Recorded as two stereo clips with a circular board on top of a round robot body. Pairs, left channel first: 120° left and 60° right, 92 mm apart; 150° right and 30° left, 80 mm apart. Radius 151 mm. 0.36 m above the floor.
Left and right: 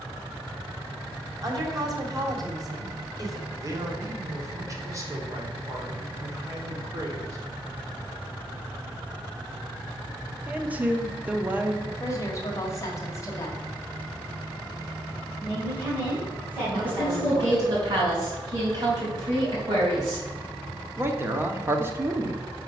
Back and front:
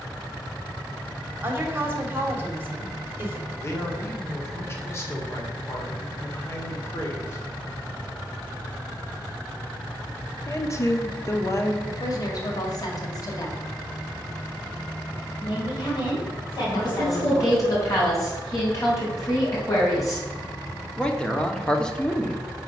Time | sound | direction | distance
1.4 | a woman speaking | 25° right | 1.9 m
3.6 | a man speaking | 100° right | 2 m
10.5 | a woman speaking | 125° right | 1.1 m
11.9 | a woman speaking | 175° left | 1.9 m
15.4 | a woman speaking | 135° right | 3 m
16.7 | a woman speaking | 105° right | 3 m
21.0 | a man speaking | 80° right | 1.2 m